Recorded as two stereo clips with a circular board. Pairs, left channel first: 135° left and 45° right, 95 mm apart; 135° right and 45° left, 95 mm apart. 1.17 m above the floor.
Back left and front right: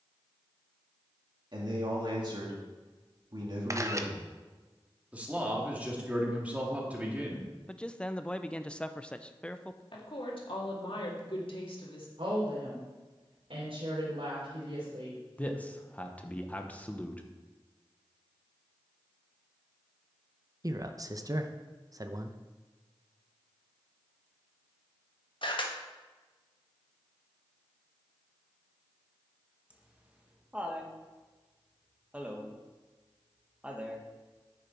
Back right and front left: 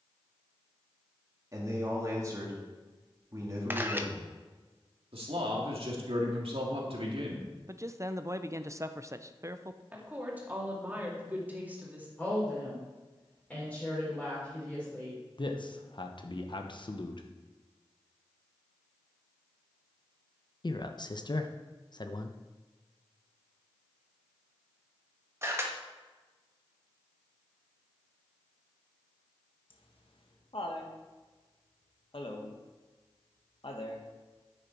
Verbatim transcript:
And they all answered, "We never will." The Slav is just girding himself up to begin. But just then the boy began to suffer such fearful. At court, all admired the good taste of this. Hold him. And Sheridan laughed hideously. This had to be absolute. "You're up, sister," said one. Hi. Hello. Hi there.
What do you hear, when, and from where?
1.5 s a man speaking: 10° right, 2.5 m
3.7 s a camera shutter: 15° right, 0.7 m
5.1 s a man speaking: 30° left, 2 m
7.7 s a man speaking: 65° left, 0.5 m
9.9 s a woman speaking: 115° left, 2 m
12.2 s a woman speaking: 60° right, 3 m
15.4 s a man speaking: 155° right, 1.0 m
20.6 s a man speaking: 95° right, 0.6 m
25.4 s a camera shutter: 105° left, 1.2 m
29.7 s laughter: 120° right, 1.4 m